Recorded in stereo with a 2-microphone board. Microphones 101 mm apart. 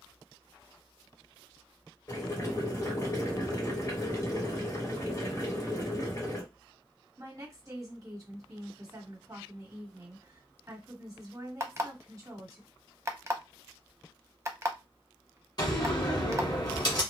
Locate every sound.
2.1 s boiling: 35° left (ahead or behind), 2 m
7.2 s a woman speaking: 40° right (ahead or behind), 1.6 m
11.6 s an alarm clock: 30° right (ahead or behind), 0.5 m
15.6 s a door slam: 45° left (ahead or behind), 1.2 m